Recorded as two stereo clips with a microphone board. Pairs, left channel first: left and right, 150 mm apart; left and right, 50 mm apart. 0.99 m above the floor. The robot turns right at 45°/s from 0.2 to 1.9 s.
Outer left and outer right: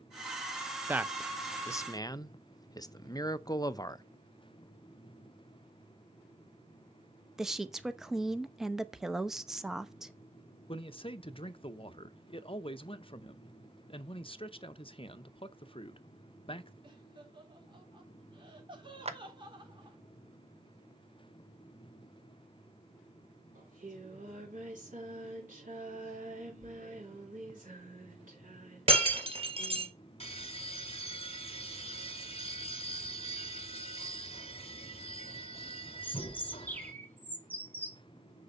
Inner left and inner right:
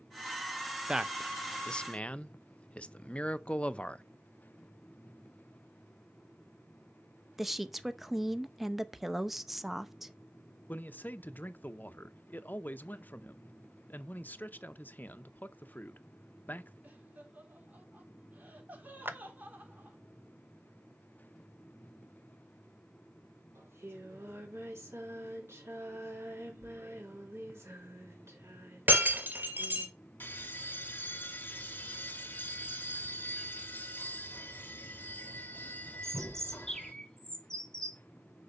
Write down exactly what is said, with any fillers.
In fact, this man is the miracle of art. The sheets were clean and the pillows soft. When he essayed to drink the water, it always went from him. And when he stretched out his hand to pluck the fruit, back... You are my sunshine, my only sunshine.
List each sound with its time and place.
0.9 s a man speaking: 15° right (ahead or behind), 0.6 m; by 4.0 s 25° left (ahead or behind), 0.6 m
7.4 s a woman speaking: centre (ahead or behind), 0.7 m
10.7 s a man speaking: 35° left (ahead or behind), 0.6 m
16.8 s laughter: 30° right (ahead or behind), 3.5 m
19.1 s a clap: 45° right (ahead or behind), 0.9 m
23.6 s singing: 65° right (ahead or behind), 3.5 m
28.9 s breaking glass: 40° right (ahead or behind), 3 m
30.2 s a bell: 45° left (ahead or behind), 1.1 m
36.0 s a bird: 15° left (ahead or behind), 1.5 m